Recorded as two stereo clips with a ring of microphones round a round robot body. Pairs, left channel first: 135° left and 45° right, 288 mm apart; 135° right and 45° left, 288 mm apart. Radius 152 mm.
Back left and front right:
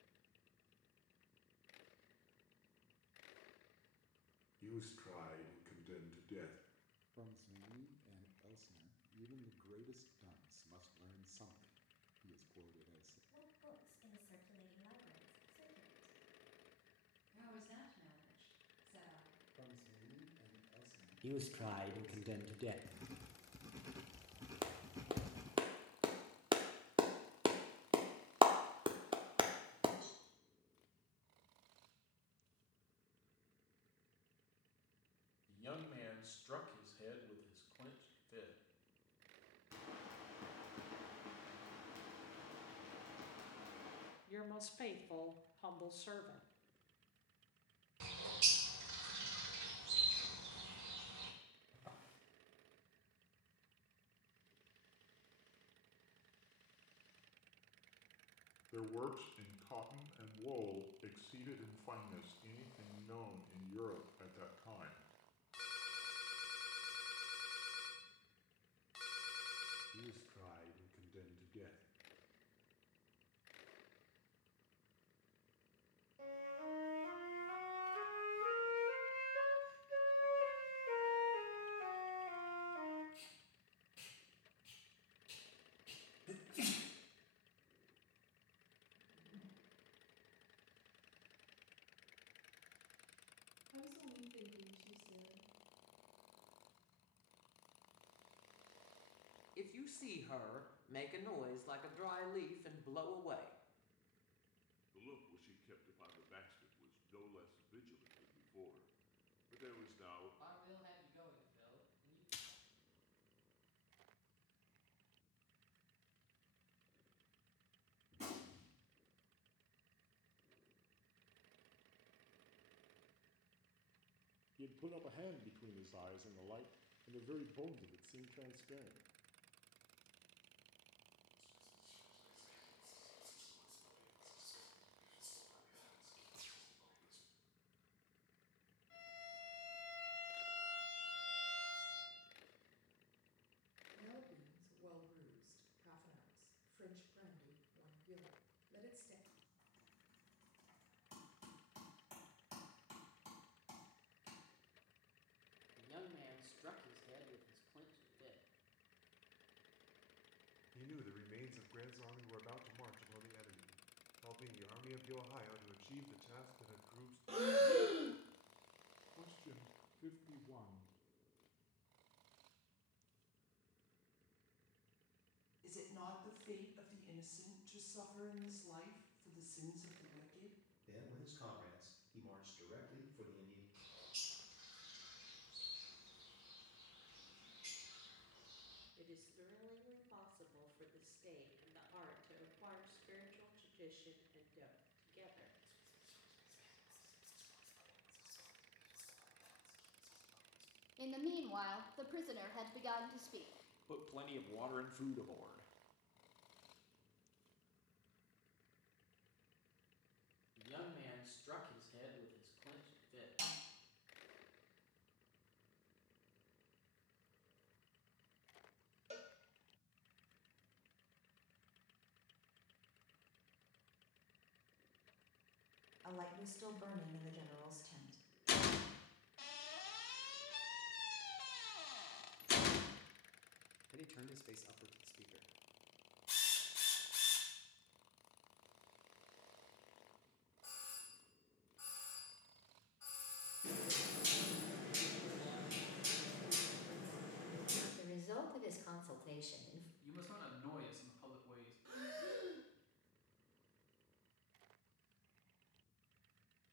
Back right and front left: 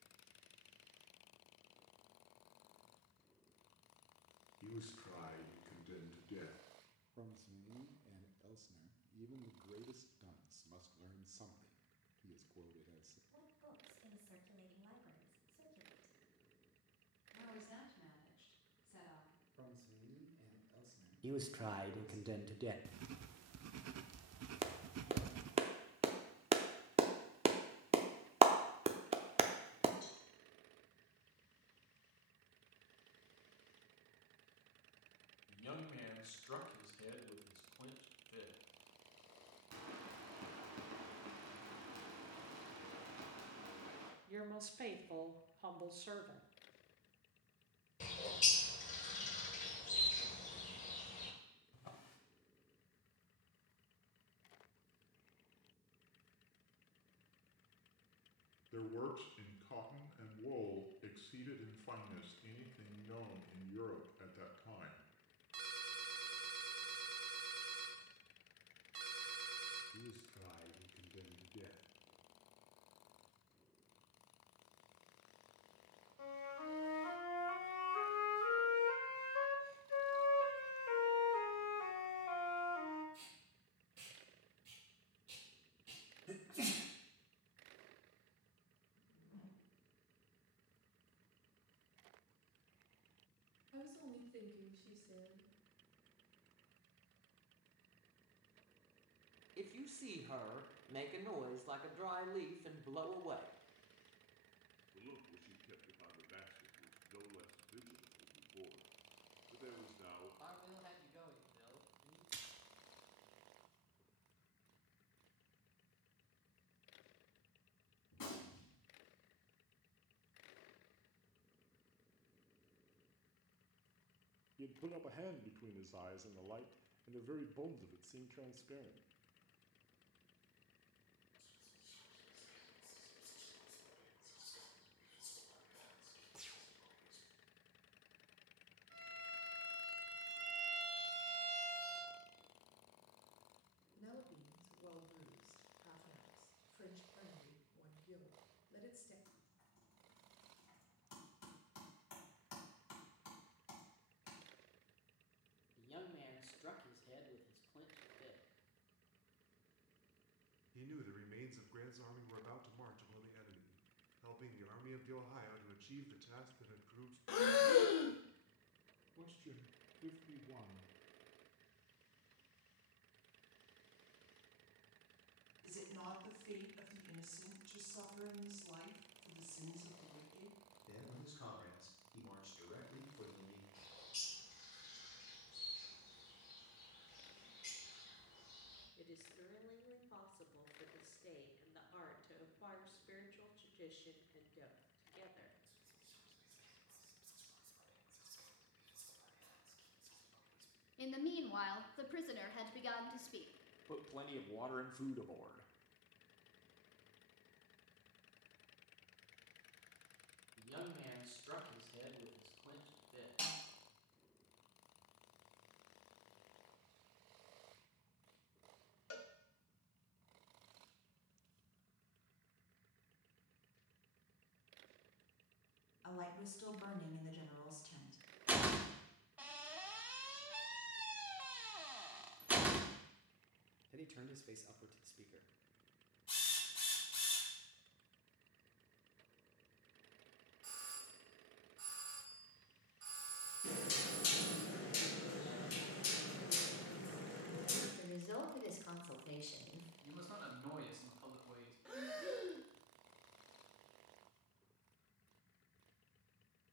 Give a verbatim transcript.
He was tried and condemned to death. From Zwingli and Elsner, even the greatest dunce must learn something. He is quoted as, "What books in circulating libraries circulate?" "How is that managed?" said I. From Zwingli and Elsner. He was tried and condemned to death. The young man struck his head with his clenched fist. Your most faithful, humble servant. Their works in cotton and wool exceeded in fineness anything known in Europe at that time. He was tried and condemned to death. I was only thinking, she said. If you see her, make a noise like a dry leaf and blow away. The look which he kept upon the basket was no less vigilant than before, but there was now... I will have you going, Phil. He had put up a hand between his eyes and the light, and the very bones of it seemed transparent. Yellow beans, well bruised, half an ounce. French brandy, one gill. Let it stand. The young man struck his head with his clenched fist. He knew the remains of Grant's army were about to march upon the enemy, helping the Army of the Ohio to achieve the task that had proved... Question fifty-one. Is it not the fate of the innocent to suffer in this life for the sins of the wicked? Then, with his comrades, he marched directly for the Indian. It is thrillingly possible for the state and the art to acquire spiritual tradition and depth together. In the meanwhile, the prisoner had begun to speak. Put plenty of water and food aboard. The young man struck his head with his clenched fist. A light was still burning in the general's tent. Then he turned his face upward to the speaker. The result of his consultation... You must not annoy us in the public ways.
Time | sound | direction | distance
4.6 | a man speaking | 145° right | 1.6 m
7.2 | a man speaking | 5° left | 0.8 m
13.3 | a woman speaking | 80° left | 2.5 m
17.3 | a woman speaking | 110° right | 3.5 m
19.6 | a man speaking | 80° left | 2.5 m
21.2 | a man speaking | 5° right | 0.7 m
22.9 | writing | 30° left | 0.5 m
24.6 | a clap | 5° left | 0.7 m
30.0 | a cowbell | 105° right | 2 m
35.5 | a man speaking | 145° right | 1.9 m
39.7 | a pop | 35° left | 2.5 m
44.3 | a woman speaking | 90° left | 1.0 m
48.0 | a bird | 70° right | 0.9 m
51.7 | a drawer | 130° right | 1.4 m
58.7 | a man speaking | 150° right | 1.4 m
65.5 | a ringtone | 45° left | 1.5 m
69.9 | a man speaking | 130° right | 1.0 m
76.2 | a flute | 110° right | 1.2 m
83.1 | tape being pulled | 80° left | 4.5 m
86.3 | a sneeze | 110° left | 1.4 m
89.0 | a whoosh | 105° right | 3 m
93.7 | a woman speaking | 5° right | 2.5 m
99.6 | a woman speaking | 100° left | 1.1 m
104.9 | a man speaking | 45° left | 1.0 m
110.4 | a man speaking | 40° right | 3.5 m
112.3 | a splash | 75° left | 0.8 m
118.1 | a gunshot | 110° right | 4 m
124.6 | a man speaking | 10° right | 0.7 m
131.4 | whispering | 125° right | 4.5 m
136.3 | a gunshot | 40° right | 0.8 m
138.9 | a violin | 85° left | 2 m
144.0 | a woman speaking | 90° right | 1.9 m
149.2 | typing on a keyboard | 110° right | 4 m
155.8 | a man speaking | 100° right | 1.4 m
160.7 | a man speaking | 55° left | 1.3 m
167.3 | breathing | 115° right | 0.6 m
169.2 | a man speaking | 80° left | 1.1 m
175.6 | a woman speaking | 55° left | 5.5 m
180.9 | a man speaking | 100° right | 3 m
183.7 | a bird | 70° right | 5.5 m
189.0 | a woman speaking | 95° right | 1.6 m
195.7 | whispering | 40° left | 1.5 m
201.0 | a woman speaking | 115° right | 0.9 m
203.9 | a man speaking | 170° left | 1.0 m
210.6 | a man speaking | 65° left | 5.5 m
213.4 | a snare drum | 50° right | 2 m
219.1 | a cowbell | 110° right | 1.0 m
226.0 | a woman speaking | 120° right | 2 m
228.5 | a door slam | 125° left | 0.9 m
233.9 | a man speaking | 90° left | 1.0 m
236.3 | a drill | 150° left | 1.7 m
240.6 | a doorbell | 55° left | 3 m
243.6 | knocking | 95° right | 3.5 m
248.0 | a woman speaking | 175° right | 2.0 m
250.0 | a man speaking | 55° left | 4 m
251.8 | breathing | 40° right | 1.1 m